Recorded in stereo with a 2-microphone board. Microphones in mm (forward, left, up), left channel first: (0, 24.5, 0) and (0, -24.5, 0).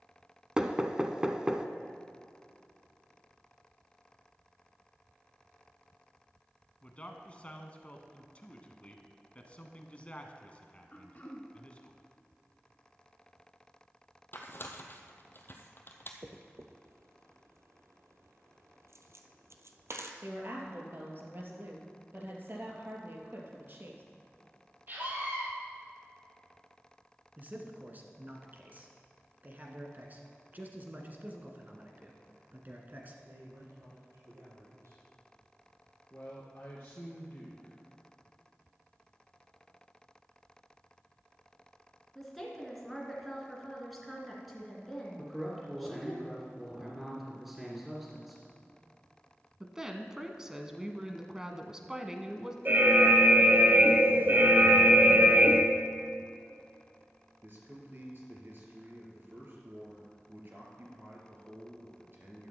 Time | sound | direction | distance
0.6 | knocking | 15° right (ahead or behind) | 0.8 m
6.8 | a man speaking | 25° left (ahead or behind) | 1.2 m
10.9 | throat clearing | 35° left (ahead or behind) | 1.9 m
14.3 | tearing paper | 45° left (ahead or behind) | 1.3 m
16.2 | a dropped coin | 75° right (ahead or behind) | 1.2 m
20.2 | a woman speaking | 50° right (ahead or behind) | 3 m
24.9 | a scream | 40° right (ahead or behind) | 4.5 m
27.4 | a man speaking | 40° right (ahead or behind) | 1.8 m
33.3 | a man speaking | 70° right (ahead or behind) | 4.5 m
36.1 | a man speaking | 35° left (ahead or behind) | 2.5 m
42.1 | a woman speaking | centre (ahead or behind) | 2.5 m
45.2 | a man speaking | 5° right (ahead or behind) | 2.5 m
49.6 | a woman speaking | 15° right (ahead or behind) | 1.1 m
52.6 | an alarm | 45° right (ahead or behind) | 1.2 m
57.4 | a man speaking | 45° right (ahead or behind) | 3.5 m